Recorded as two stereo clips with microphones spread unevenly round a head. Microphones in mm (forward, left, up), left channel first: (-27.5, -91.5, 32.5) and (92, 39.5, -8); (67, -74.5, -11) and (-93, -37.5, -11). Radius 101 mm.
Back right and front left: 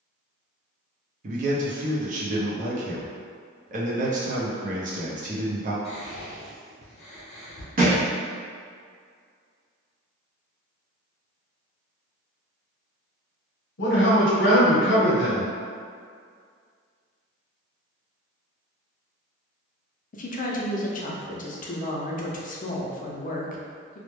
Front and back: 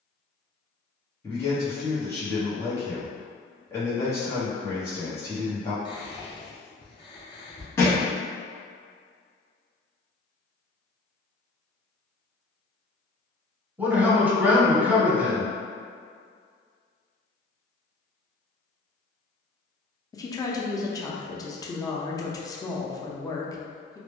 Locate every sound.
1.2 s a man speaking: 65° left, 0.6 m
5.8 s whispering: 75° right, 0.9 m
7.8 s a thud: 45° left, 0.7 m
13.8 s a man speaking: 110° right, 0.8 m
20.1 s a woman speaking: 85° right, 0.5 m